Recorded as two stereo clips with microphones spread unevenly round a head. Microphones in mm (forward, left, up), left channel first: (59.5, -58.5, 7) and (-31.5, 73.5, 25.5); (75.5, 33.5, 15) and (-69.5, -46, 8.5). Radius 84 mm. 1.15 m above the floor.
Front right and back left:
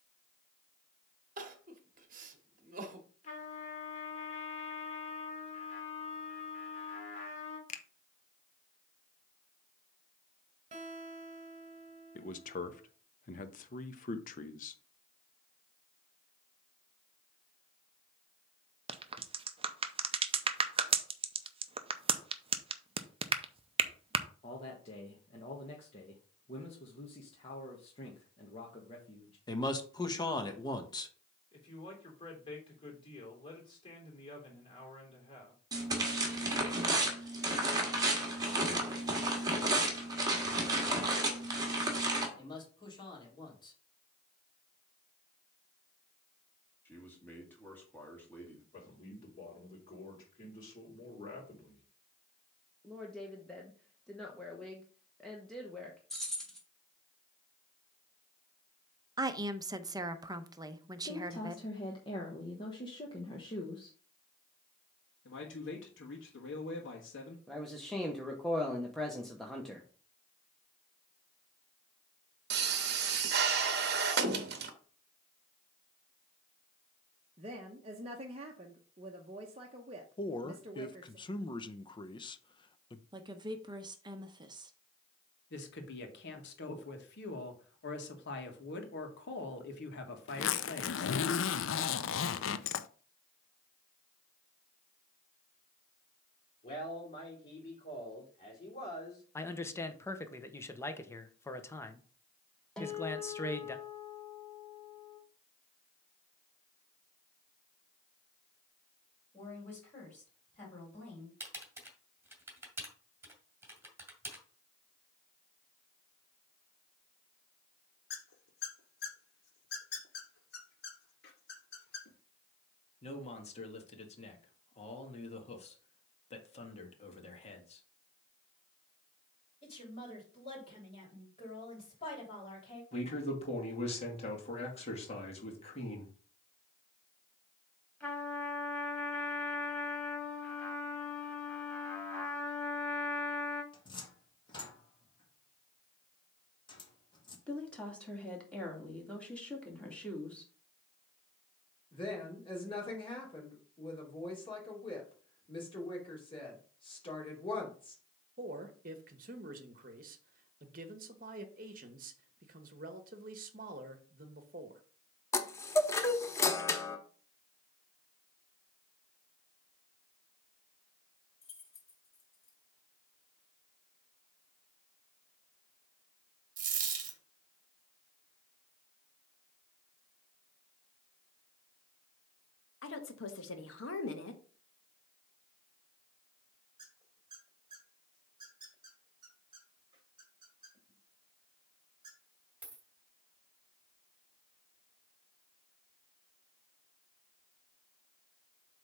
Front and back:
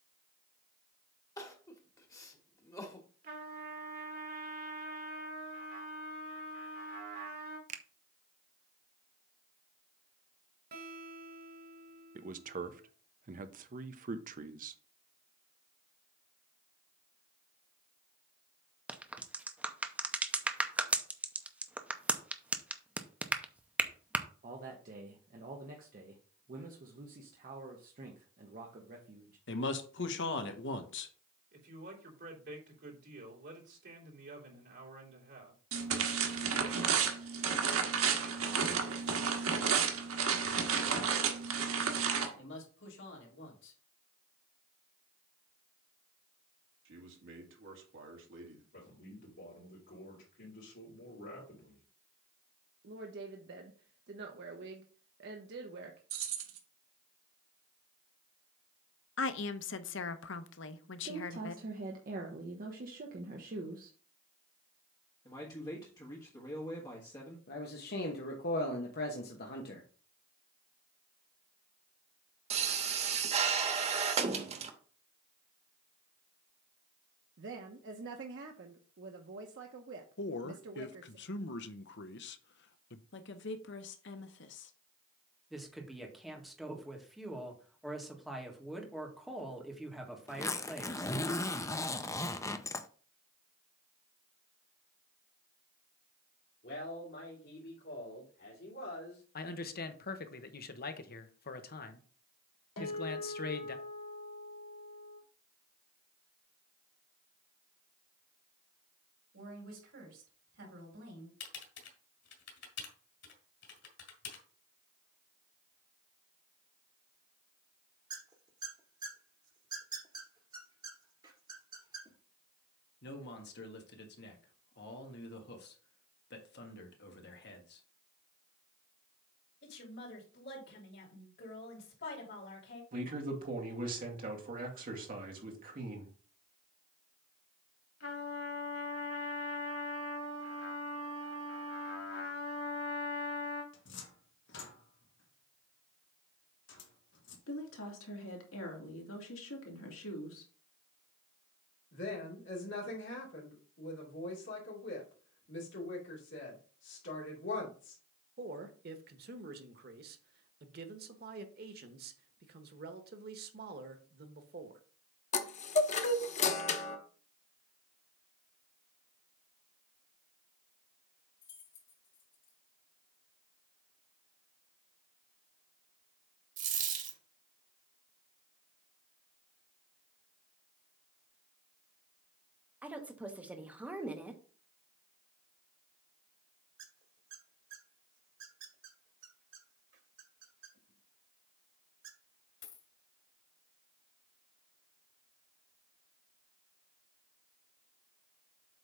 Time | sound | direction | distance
1.4 | crying | 100° left | 1.0 m
3.2 | a trumpet | 110° right | 2 m
7.7 | a finger snap | 105° right | 0.8 m
10.7 | a guitar | 175° left | 1.7 m
12.2 | a man speaking | 105° right | 0.8 m
18.9 | a crack | 140° left | 0.7 m
24.4 | a man speaking | 110° right | 1.2 m
29.5 | a man speaking | 10° left | 1.3 m
31.5 | a man speaking | 120° right | 3 m
35.7 | tearing paper | 165° right | 1.4 m
42.4 | a man speaking | 10° left | 2.5 m
46.9 | a man speaking | 135° right | 2.5 m
48.7 | a man speaking | 5° left | 3 m
52.8 | a woman speaking | 140° right | 1.0 m
56.1 | keys jangling | 145° right | 1.4 m
59.2 | a woman speaking | 55° left | 0.7 m
61.0 | a woman speaking | 115° right | 1.1 m
65.2 | a man speaking | 40° right | 1.5 m
67.5 | a man speaking | 30° left | 1.0 m
72.5 | a pop | 155° left | 0.9 m
77.4 | a woman speaking | 175° right | 0.8 m
80.2 | a man speaking | 5° left | 0.7 m
83.1 | a woman speaking | 60° left | 0.7 m
85.5 | a woman speaking | 60° right | 1.7 m
90.3 | a zipper | 45° right | 0.5 m
96.6 | a man speaking | 5° right | 2.5 m
99.3 | a man speaking | 10° left | 1.0 m
102.8 | a guitar | 30° left | 2.5 m
109.3 | a woman speaking | 135° right | 4 m
111.4 | typing on a keyboard | 50° left | 1.9 m
118.1 | a squeak | 85° right | 2 m
123.0 | a man speaking | straight ahead | 1.5 m
129.6 | a woman speaking | straight ahead | 3.5 m
132.9 | a man speaking | 110° right | 2 m
138.0 | a trumpet | 30° left | 2.5 m
143.7 | a cupboard door | 10° left | 1.6 m
147.5 | a woman speaking | 25° left | 2.5 m
151.9 | a woman speaking | 5° left | 2.5 m
158.4 | a man speaking | 170° left | 1.1 m
165.3 | a chime | 20° left | 0.7 m
171.4 | keys jangling | straight ahead | 3.5 m
176.6 | a dropped coin | 165° left | 1.2 m
182.8 | a woman speaking | 70° right | 1.3 m
186.8 | a squeak | 170° right | 1.7 m
192.6 | a dropped coin | 45° left | 1.9 m